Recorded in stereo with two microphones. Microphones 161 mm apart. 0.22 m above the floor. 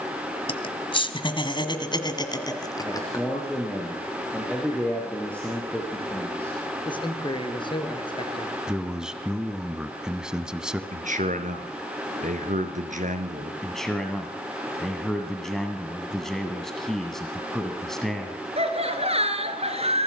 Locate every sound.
0.5 s laughter: 35° left (ahead or behind), 1.8 m; by 3.2 s 20° left (ahead or behind), 2.5 m
2.8 s a man speaking: 10° left (ahead or behind), 5 m
6.8 s a man speaking: 30° left (ahead or behind), 3.5 m
8.7 s a man speaking: 5° right (ahead or behind), 1.7 m
10.9 s a man speaking: 50° right (ahead or behind), 3 m
13.6 s a man speaking: centre (ahead or behind), 1.9 m
18.6 s laughter: 40° right (ahead or behind), 3 m